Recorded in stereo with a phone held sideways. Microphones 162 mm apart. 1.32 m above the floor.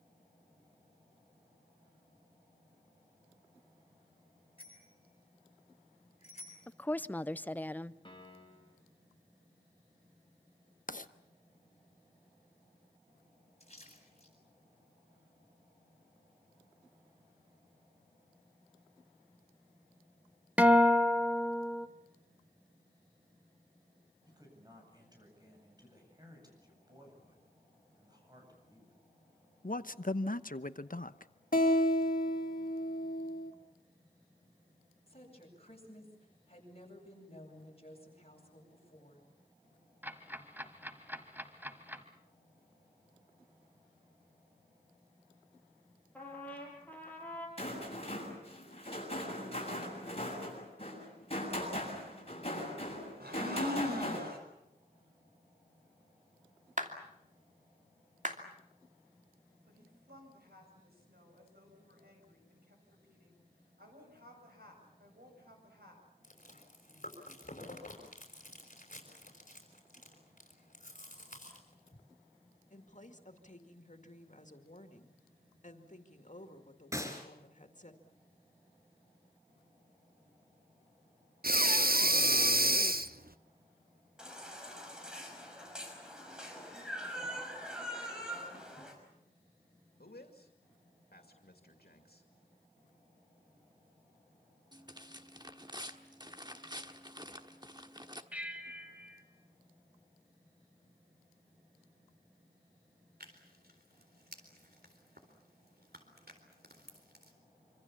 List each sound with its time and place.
4.6 s a bicycle bell: 35° left (ahead or behind), 9.5 m; by 6.6 s 40° left (ahead or behind), 10 m
6.7 s a woman speaking: 10° left (ahead or behind), 0.6 m
8.1 s a piano: 30° left (ahead or behind), 2.5 m
10.9 s writing: 55° left (ahead or behind), 0.9 m
13.6 s a splash: 40° left (ahead or behind), 7.5 m
20.6 s a guitar: 10° right (ahead or behind), 1.0 m
24.3 s a man speaking: 25° right (ahead or behind), 8.5 m
29.6 s a man speaking: 60° left (ahead or behind), 1.0 m
31.5 s a guitar: 60° left (ahead or behind), 2.5 m
35.1 s a woman speaking: 40° left (ahead or behind), 8.5 m
40.0 s ticking: 15° right (ahead or behind), 1.5 m
46.1 s a trumpet: 10° left (ahead or behind), 5 m
47.6 s a rattle: 40° left (ahead or behind), 8 m
53.2 s a blender: 85° right, 4.5 m
56.8 s a clap: 55° right (ahead or behind), 2.5 m
59.7 s a woman speaking: 80° right, 7 m
66.2 s chewing: 50° left (ahead or behind), 6 m
72.7 s a woman speaking: 50° left (ahead or behind), 2 m
76.9 s a gunshot: 20° right (ahead or behind), 3 m
81.4 s breathing: 70° right (ahead or behind), 0.7 m
84.2 s a baby crying: 5° right (ahead or behind), 5.5 m
90.0 s a man speaking: 75° left (ahead or behind), 2.5 m
94.7 s tearing paper: 25° right (ahead or behind), 1.4 m
98.3 s a bell: 10° right (ahead or behind), 2.5 m
103.2 s tearing paper: 75° right (ahead or behind), 4 m